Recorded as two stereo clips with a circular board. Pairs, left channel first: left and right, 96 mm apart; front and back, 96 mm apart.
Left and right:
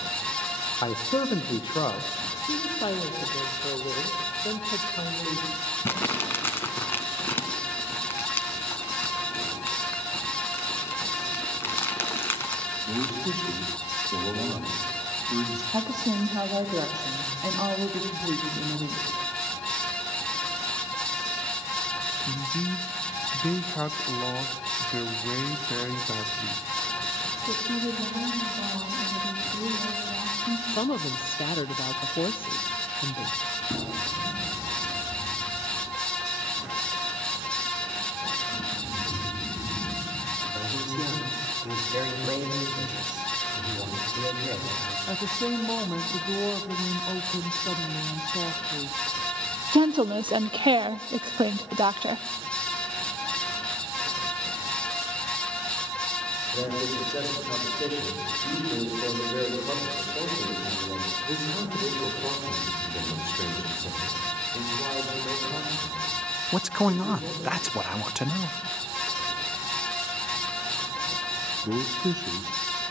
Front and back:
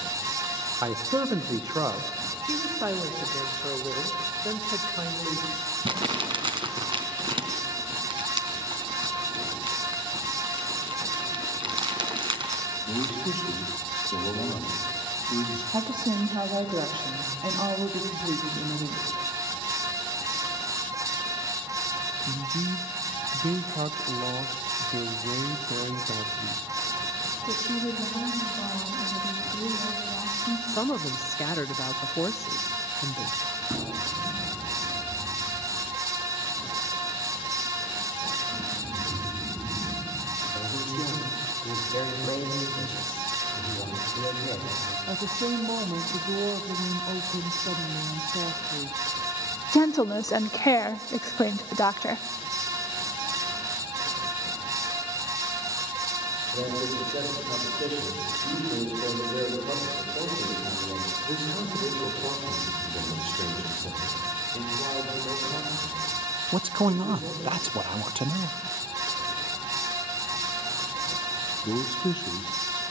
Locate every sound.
0.8 s a man speaking: 130° left, 1.1 m
2.5 s a woman speaking: 120° left, 1.7 m
5.8 s crumpling: 155° left, 2.5 m
12.8 s a man speaking: 40° right, 3.5 m
15.7 s a woman speaking: 140° right, 2 m
22.3 s a man speaking: 170° left, 0.9 m
27.5 s a woman speaking: 70° right, 3.5 m
30.7 s a woman speaking: 60° left, 0.6 m
33.7 s a drawer: 125° left, 8 m
40.5 s a man speaking: 45° right, 6 m
45.1 s a woman speaking: straight behind, 1.0 m
49.7 s a woman speaking: 55° right, 0.5 m
56.5 s a man speaking: straight behind, 6 m
61.2 s a man speaking: 155° right, 6 m
66.5 s a man speaking: 175° right, 0.6 m
71.6 s a man speaking: 45° right, 0.9 m